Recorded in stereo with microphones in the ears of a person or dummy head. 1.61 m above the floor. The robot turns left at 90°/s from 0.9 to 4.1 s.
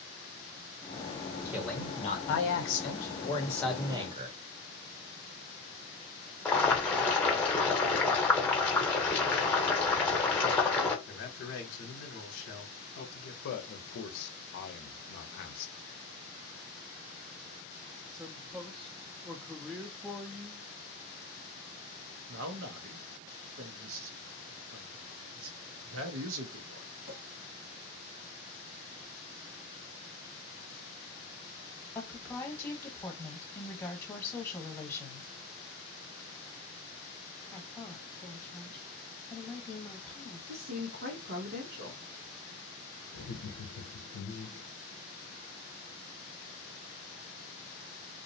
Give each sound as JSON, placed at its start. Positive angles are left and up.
{"t": 1.4, "sound": "a man speaking", "azimuth_deg": -160, "distance_m": 0.9}
{"t": 6.5, "sound": "boiling", "side_deg": 5, "distance_m": 1.0}
{"t": 11.1, "sound": "a man speaking", "side_deg": 80, "distance_m": 0.8}
{"t": 13.4, "sound": "a man speaking", "side_deg": 60, "distance_m": 0.7}
{"t": 18.1, "sound": "a man speaking", "side_deg": -10, "distance_m": 0.5}
{"t": 22.3, "sound": "a man speaking", "side_deg": -75, "distance_m": 0.6}
{"t": 27.1, "sound": "a clink", "side_deg": -70, "distance_m": 1.7}
{"t": 31.9, "sound": "a woman speaking", "side_deg": 10, "distance_m": 1.1}
{"t": 37.5, "sound": "a woman speaking", "side_deg": 5, "distance_m": 1.1}
{"t": 40.5, "sound": "a woman speaking", "side_deg": -80, "distance_m": 0.9}
{"t": 43.1, "sound": "laughter", "side_deg": 85, "distance_m": 0.7}